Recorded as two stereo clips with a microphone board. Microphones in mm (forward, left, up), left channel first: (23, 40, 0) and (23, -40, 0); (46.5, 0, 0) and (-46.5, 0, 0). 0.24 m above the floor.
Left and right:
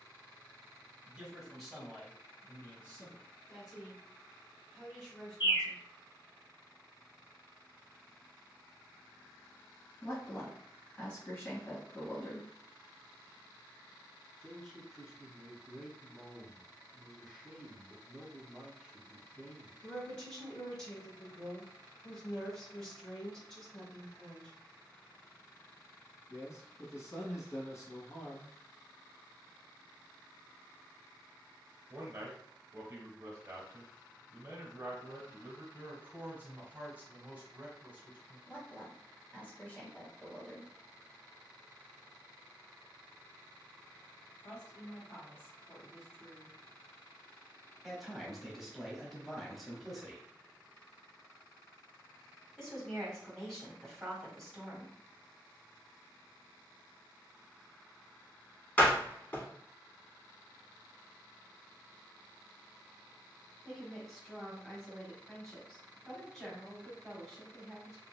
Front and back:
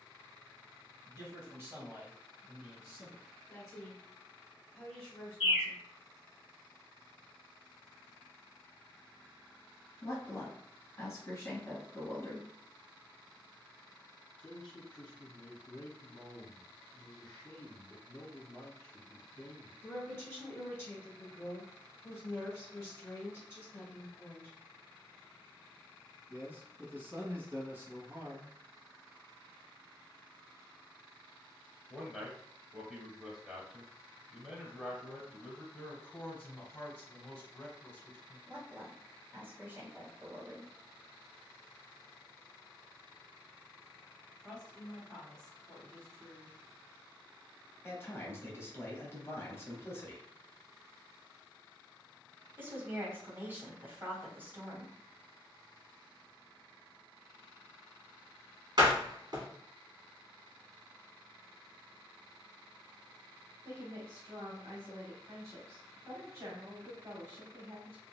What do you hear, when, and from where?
1.1 s a man speaking: 145° right, 1.6 m; by 3.2 s 120° left, 1.8 m
3.5 s a woman speaking: 30° left, 1.2 m
5.4 s a bird: 105° left, 1.8 m
10.0 s a woman speaking: 35° left, 1.7 m
14.4 s a man speaking: 10° left, 1.2 m
19.8 s a woman speaking: 25° left, 1.6 m
26.3 s a man speaking: 120° left, 1.4 m
31.9 s a man speaking: 100° right, 1.0 m
35.7 s a man speaking: 45° right, 1.4 m
38.5 s a woman speaking: 140° left, 1.5 m
44.4 s a woman speaking: 85° left, 1.6 m
47.8 s a man speaking: 5° right, 1.0 m
52.6 s a woman speaking: 165° left, 1.5 m
58.8 s a door slam: 160° left, 1.4 m
63.6 s a woman speaking: 175° left, 1.1 m